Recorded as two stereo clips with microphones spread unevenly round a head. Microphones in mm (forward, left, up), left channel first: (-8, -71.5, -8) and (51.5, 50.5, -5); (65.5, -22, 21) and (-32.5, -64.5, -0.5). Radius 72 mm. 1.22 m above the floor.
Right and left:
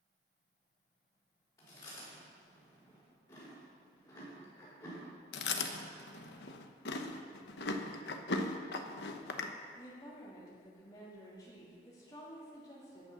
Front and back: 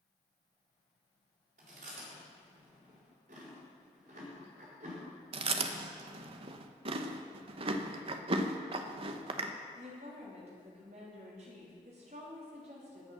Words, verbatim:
The environment of the commander-in-chief is strongly suggestive of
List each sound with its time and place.
1.6 s chewing: 175° left, 4.5 m
5.3 s chewing: 125° right, 1.0 m
9.8 s a woman speaking: 175° left, 3 m